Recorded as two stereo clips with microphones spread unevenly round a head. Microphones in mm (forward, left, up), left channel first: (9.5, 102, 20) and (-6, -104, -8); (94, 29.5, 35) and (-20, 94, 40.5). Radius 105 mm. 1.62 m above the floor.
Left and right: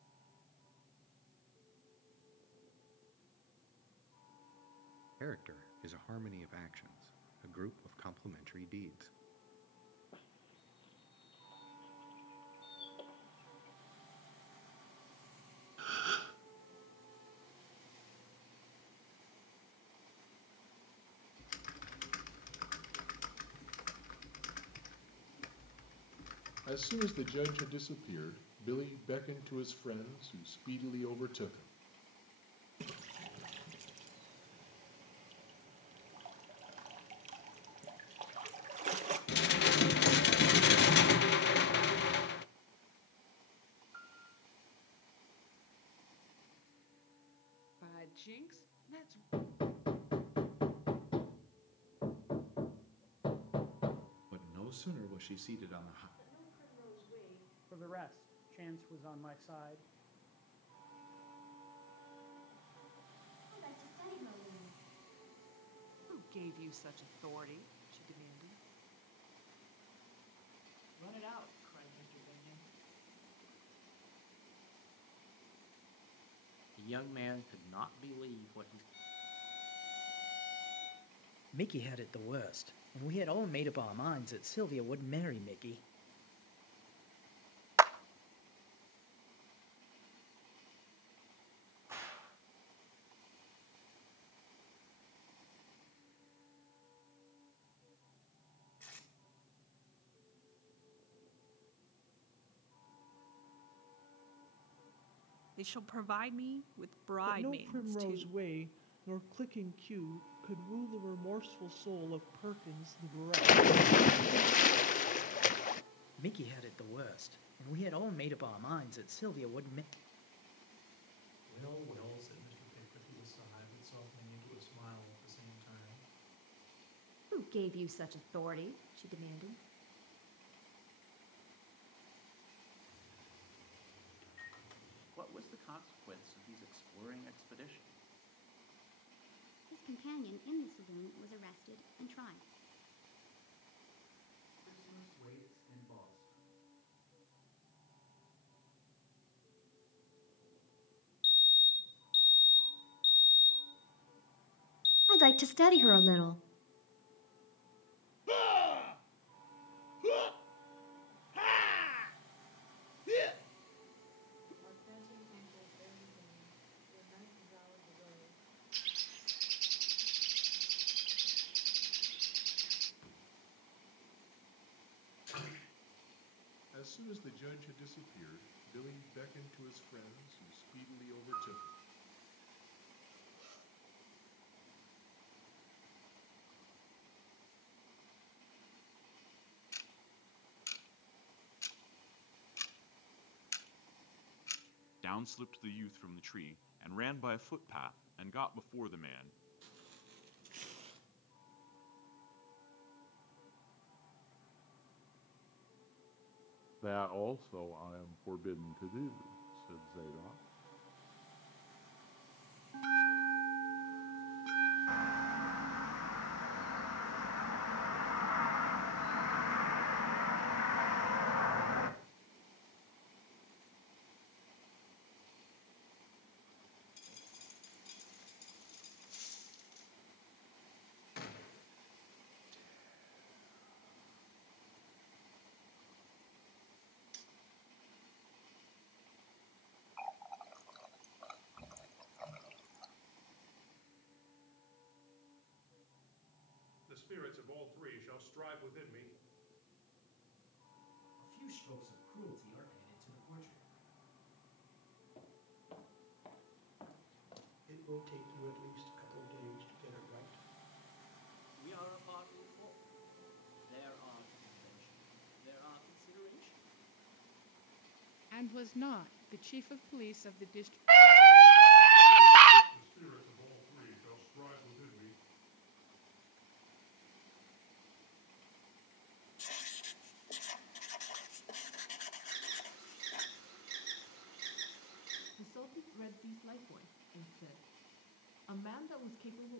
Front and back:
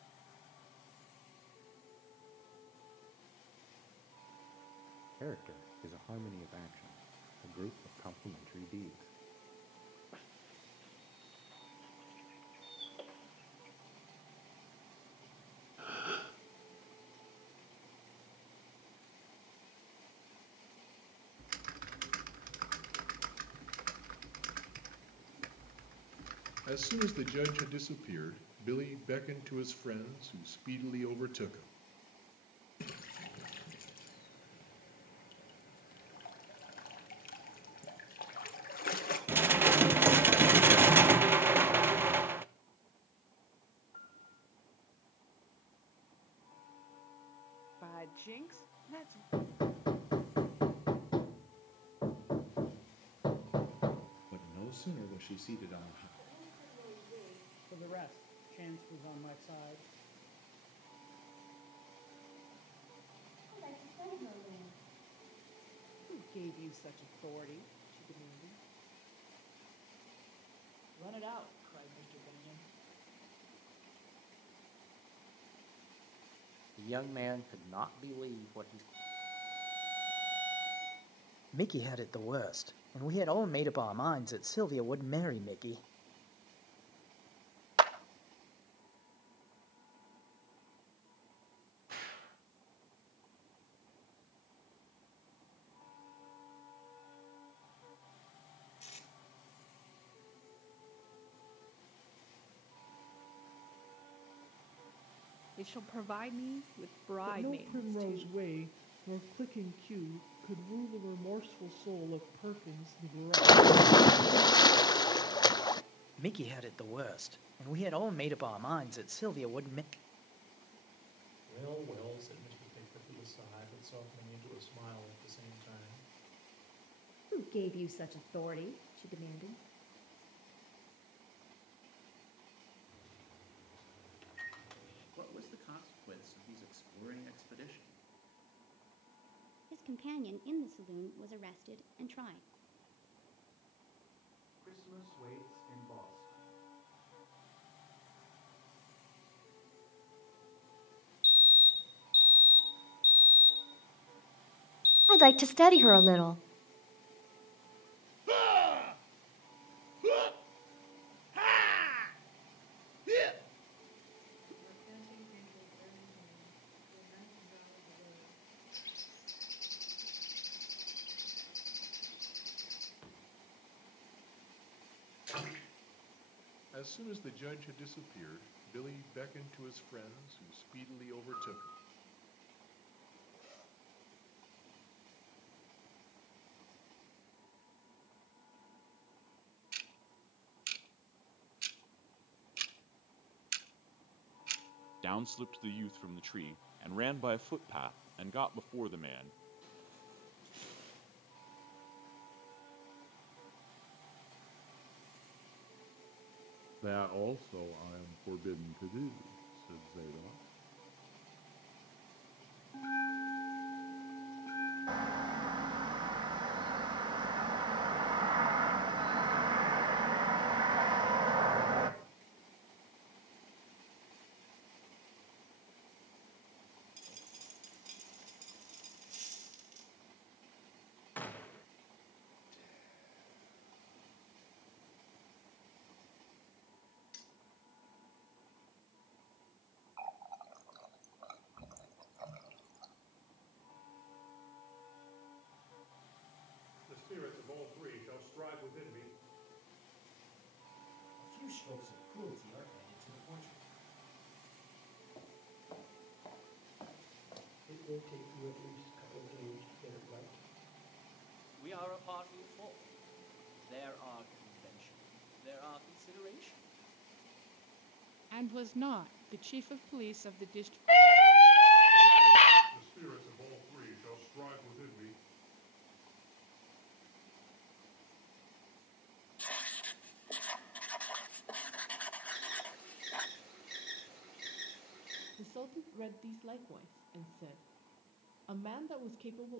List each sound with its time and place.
5.2 s a man speaking: 135° right, 0.7 m
10.1 s a squeak: 65° left, 0.8 m
15.8 s a gasp: 130° right, 1.5 m
21.4 s typing on a keyboard: 140° left, 1.1 m
26.7 s a man speaking: 150° left, 2.0 m
32.8 s a splash: 35° right, 2 m
39.3 s dishes clattering: 80° left, 0.9 m
43.9 s a piano: 90° right, 4 m
47.8 s a woman speaking: 45° left, 1.4 m
49.3 s hammering: 25° left, 1.2 m
54.3 s a man speaking: 65° right, 2.0 m
56.2 s a woman speaking: 125° left, 5.5 m
57.7 s a man speaking: straight ahead, 1.2 m
63.5 s a woman speaking: 135° right, 9 m
66.1 s a woman speaking: 85° right, 1.1 m
71.0 s a man speaking: 100° left, 3 m
76.8 s a man speaking: 90° left, 1.3 m
78.9 s a violin: 50° left, 5.5 m
81.5 s a man speaking: 35° left, 0.8 m
87.8 s a clap: 175° right, 0.6 m
91.9 s a gunshot: 175° right, 3.5 m
98.8 s tape being pulled: 5° left, 3.5 m
105.6 s a woman speaking: 120° right, 0.6 m
107.3 s a woman speaking: 155° right, 0.8 m
113.3 s a splash: 30° left, 0.5 m
116.2 s a man speaking: 60° left, 1.0 m
119.9 s a finger snap: 155° left, 0.9 m
121.5 s a man speaking: 95° left, 7 m
127.3 s a woman speaking: 65° right, 0.9 m
132.9 s a microwave: 55° left, 3.5 m
135.2 s a man speaking: straight behind, 3 m
139.7 s a woman speaking: 115° left, 0.9 m
144.6 s a man speaking: 65° left, 7 m
151.2 s a fire alarm: 40° left, 3.5 m
155.1 s a woman speaking: 55° left, 1.0 m
158.3 s a scream: 140° left, 1.2 m
164.6 s a woman speaking: 170° right, 5 m
168.7 s a bird: 100° right, 0.5 m
173.0 s a splash: 70° left, 8.5 m
176.7 s a man speaking: 50° left, 2 m
181.3 s a piano: 110° right, 9 m
183.1 s a zipper: 110° right, 8.5 m
189.7 s ticking: 160° left, 0.9 m
195.0 s a man speaking: 100° left, 0.6 m
199.6 s footsteps: 125° right, 3.5 m; by 201.0 s 165° right, 2.5 m
206.8 s a man speaking: 170° left, 0.6 m
212.7 s a bell: 105° right, 0.6 m
214.9 s a bird: 95° left, 2.5 m
227.0 s a dropped coin: 125° left, 5 m
231.2 s a gunshot: 45° left, 1.5 m
232.5 s whispering: 70° right, 3.5 m
237.1 s keys jangling: 55° right, 1.6 m
240.0 s a running tap: 155° left, 0.8 m
246.9 s a man speaking: 130° right, 6.5 m
251.2 s a man speaking: 80° left, 8.5 m
255.2 s footsteps: 35° left, 3 m; by 257.5 s 25° left, 4.5 m
257.7 s a man speaking: 130° right, 7 m
261.6 s a man speaking: 60° left, 3 m
268.3 s a woman speaking: 120° left, 0.5 m
270.9 s a scream: 85° right, 1.1 m
272.7 s a man speaking: 65° left, 7.5 m
279.4 s writing: 50° left, 0.6 m
282.3 s an alarm: 120° right, 6 m
285.4 s a woman speaking: 110° left, 1.6 m